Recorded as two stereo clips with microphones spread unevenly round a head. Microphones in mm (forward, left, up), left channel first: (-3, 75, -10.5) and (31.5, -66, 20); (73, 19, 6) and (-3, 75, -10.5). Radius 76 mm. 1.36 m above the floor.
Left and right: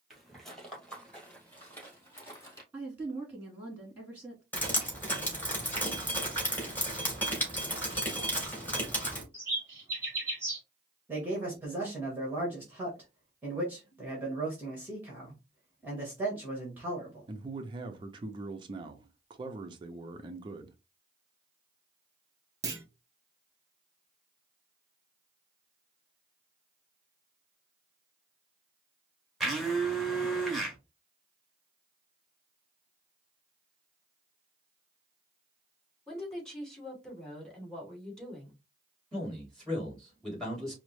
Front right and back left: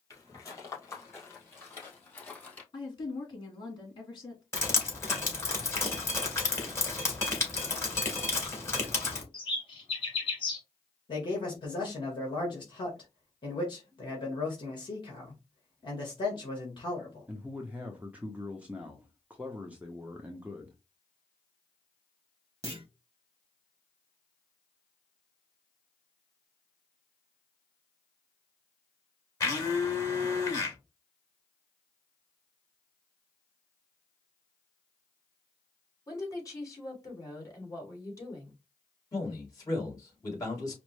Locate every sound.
0.1 s footsteps: 5° left, 2.5 m; by 2.6 s 30° left, 3.5 m
2.7 s a woman speaking: 5° left, 3 m
4.5 s dripping: 20° left, 2.5 m
9.3 s a bird: straight ahead, 2.5 m
11.1 s a man speaking: straight ahead, 1.5 m
17.3 s a man speaking: 140° right, 0.7 m
22.6 s a clunk: 145° right, 0.6 m
29.4 s a blender: 5° left, 1.7 m
36.1 s a woman speaking: 20° left, 2.5 m
39.1 s a man speaking: 15° left, 3 m